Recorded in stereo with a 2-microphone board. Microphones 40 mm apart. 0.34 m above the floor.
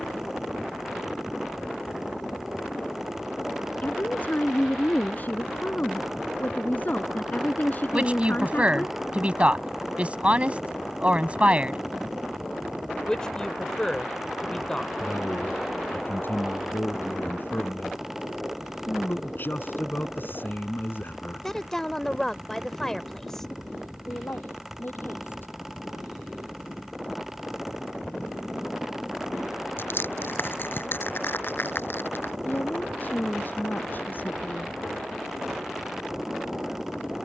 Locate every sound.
3.8 s a woman speaking: 50° left (ahead or behind)
7.9 s a man speaking: 35° right (ahead or behind)
13.1 s a man speaking: 20° left (ahead or behind)
15.0 s a man speaking: 60° left (ahead or behind)
21.4 s a woman speaking: 10° left (ahead or behind)
24.1 s a woman speaking: 60° left (ahead or behind)
29.8 s crushing: 60° left (ahead or behind)
32.5 s a woman speaking: 55° left (ahead or behind)